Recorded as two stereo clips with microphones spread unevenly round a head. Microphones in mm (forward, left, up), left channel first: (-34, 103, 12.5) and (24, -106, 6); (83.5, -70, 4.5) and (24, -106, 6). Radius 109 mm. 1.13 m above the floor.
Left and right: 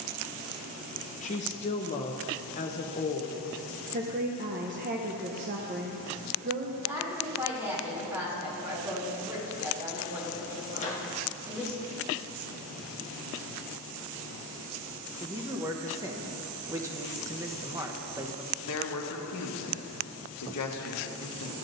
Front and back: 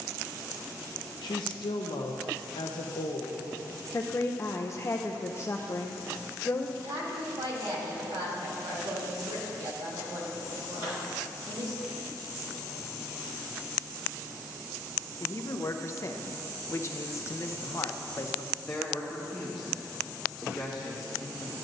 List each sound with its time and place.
1.2 s a woman speaking: 45° left, 0.6 m
3.9 s a woman speaking: 20° right, 0.6 m
6.8 s a woman speaking: 155° right, 2.5 m
10.8 s a microwave: 165° left, 1.6 m
15.2 s a man speaking: straight ahead, 0.8 m
18.6 s a man speaking: 115° left, 1.2 m